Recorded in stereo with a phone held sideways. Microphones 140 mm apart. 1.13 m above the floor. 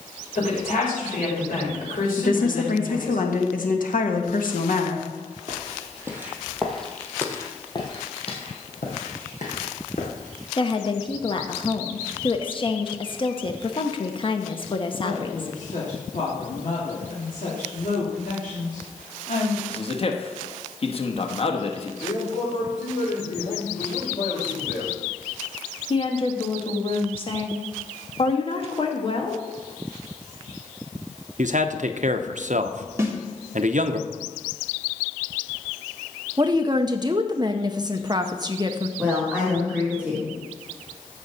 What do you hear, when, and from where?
0.3 s a woman speaking: 80° left, 5 m
2.2 s a woman speaking: 75° left (ahead or behind), 1.4 m
5.5 s footsteps: 30° right (ahead or behind), 2.5 m; by 10.1 s 65° left (ahead or behind), 4 m
10.6 s a woman speaking: 35° left (ahead or behind), 1.0 m
15.0 s a woman speaking: 70° left (ahead or behind), 2.5 m
19.7 s a man speaking: 45° left (ahead or behind), 1.2 m
22.0 s a man speaking: 65° left (ahead or behind), 5 m
25.9 s a woman speaking: 40° left (ahead or behind), 1.6 m
31.4 s a man speaking: 60° right (ahead or behind), 0.7 m
33.0 s a snare drum: 20° right (ahead or behind), 1.7 m
36.4 s a woman speaking: 30° right (ahead or behind), 0.6 m
39.0 s a woman speaking: 10° right (ahead or behind), 3 m